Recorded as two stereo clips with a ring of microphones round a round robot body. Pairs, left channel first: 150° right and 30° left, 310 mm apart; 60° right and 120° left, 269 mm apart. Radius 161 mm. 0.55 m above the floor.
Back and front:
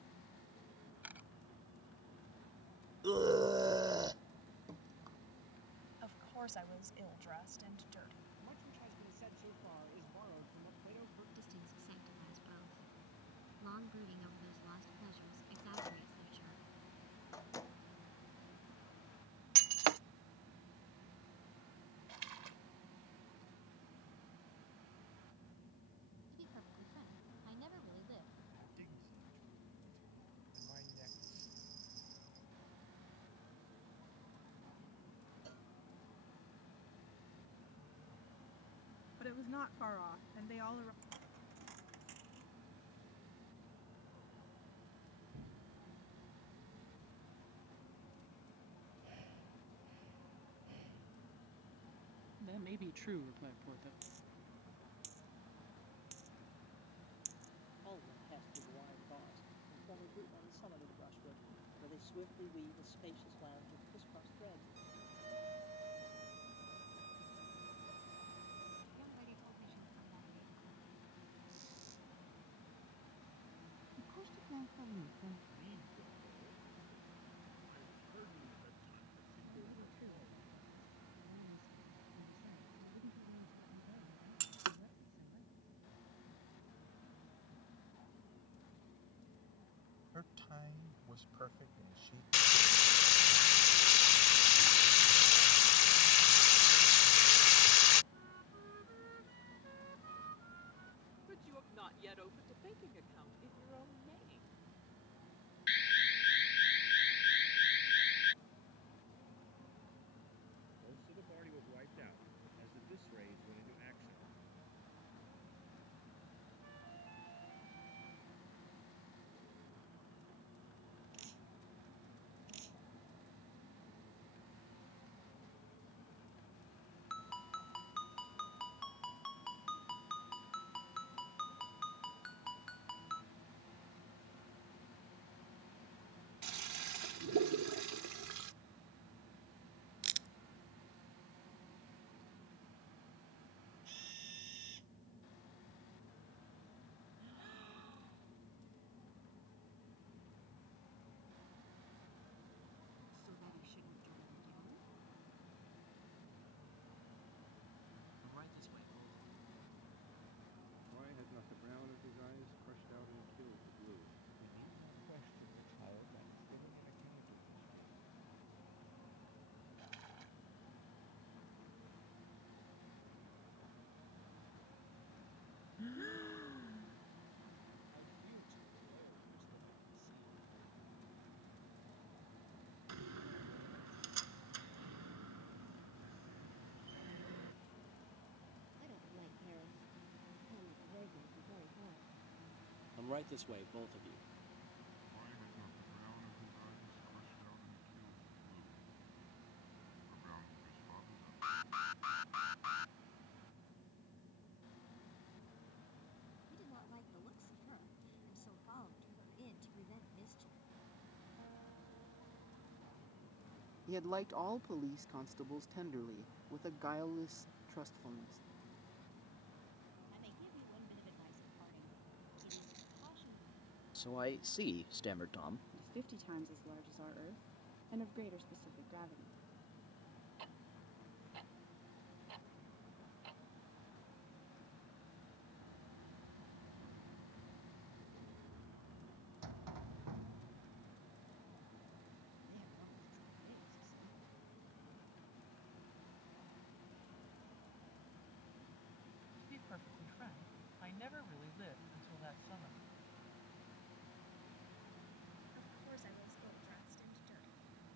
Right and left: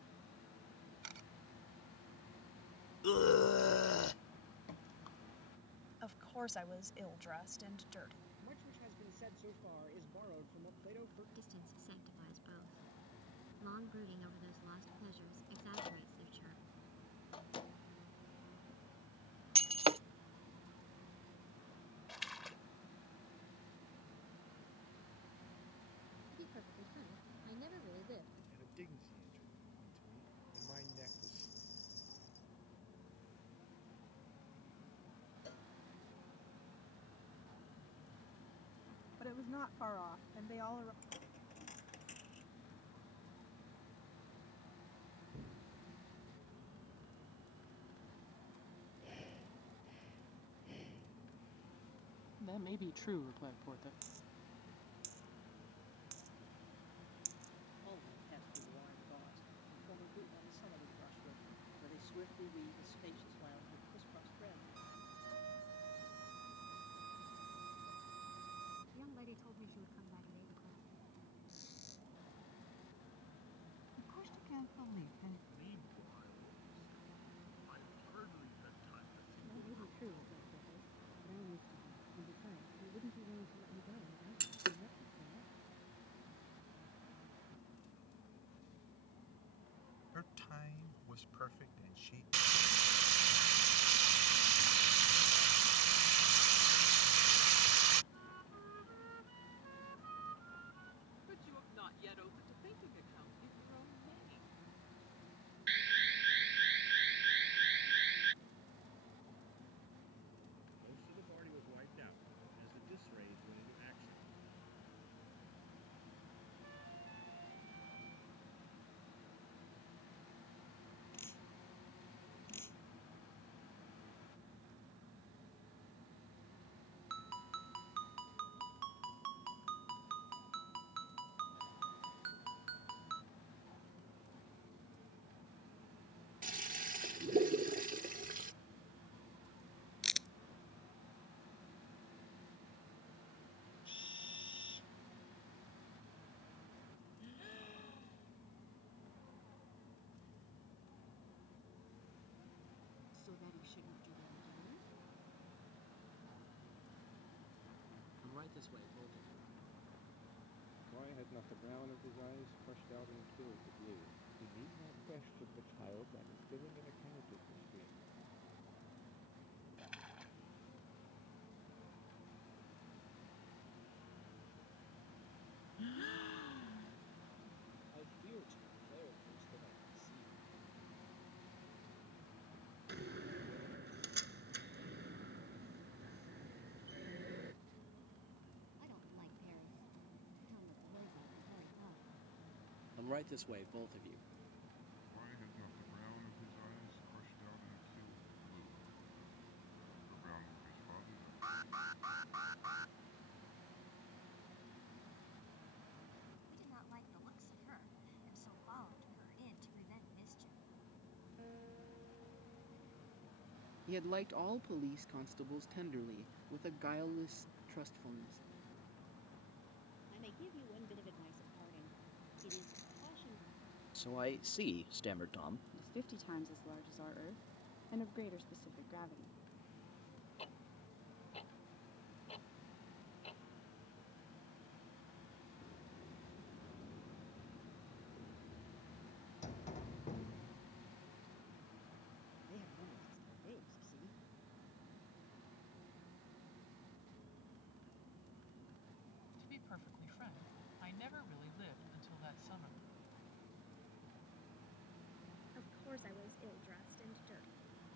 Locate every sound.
1.0 s a camera shutter: 115° left
3.0 s a scream: 45° right
4.7 s dripping: 50° right
6.0 s a woman speaking: 30° left
8.4 s a man speaking: 75° left
11.3 s a woman speaking: 80° left
15.6 s a microwave: 90° right
19.6 s breaking glass: 50° left
22.1 s a splash: 30° left
26.3 s a woman speaking: 65° left
28.5 s a man speaking: 35° left
30.5 s a bell: 10° left
35.5 s a cowbell: 10° right
39.2 s a woman speaking: 130° right
41.0 s a dropped coin: 5° left
45.3 s an explosion: 65° left
49.0 s breathing: 30° left
52.4 s a woman speaking: 5° left
54.0 s a dropped coin: 100° left
57.8 s a man speaking: 85° right
64.8 s a violin: 100° left
68.9 s a woman speaking: 40° left
71.5 s a squeak: 10° right
74.0 s a woman speaking: 45° right
75.5 s a man speaking: 35° right
79.4 s a woman speaking: 35° left
84.4 s breaking glass: 65° left
90.1 s a man speaking: 45° right
92.3 s frying: 165° left
98.1 s a flute: 90° left
101.3 s a woman speaking: 60° right
105.7 s an alarm: 160° left
110.8 s a man speaking: 90° left
116.6 s a flute: 80° left
121.1 s dripping: 20° left
127.1 s a ringtone: 120° left
136.4 s a toilet flushing: 60° left
140.0 s a crack: 30° left
143.8 s a drill: 10° left
147.2 s a gasp: straight ahead
153.1 s a woman speaking: 15° right
158.2 s a man speaking: 45° left
160.9 s a man speaking: straight ahead
164.4 s a man speaking: 25° left
169.8 s a splash: 35° left
175.8 s a gasp: 70° right
177.9 s a man speaking: 5° left
182.9 s a door slam: 70° left
188.8 s a woman speaking: 100° left
193.0 s a man speaking: 85° left
195.1 s a man speaking: 15° right
201.4 s an alarm: 165° right
206.5 s a woman speaking: 75° right
211.4 s a guitar: 60° left
213.9 s a man speaking: 100° left
220.0 s a woman speaking: straight ahead
222.4 s a rattle: 20° left
223.9 s a man speaking: 95° right
225.7 s a woman speaking: 15° right
230.4 s ticking: 5° left
235.6 s a sliding door: 5° left
242.5 s a man speaking: straight ahead
249.4 s a woman speaking: 65° right
255.6 s a woman speaking: 35° left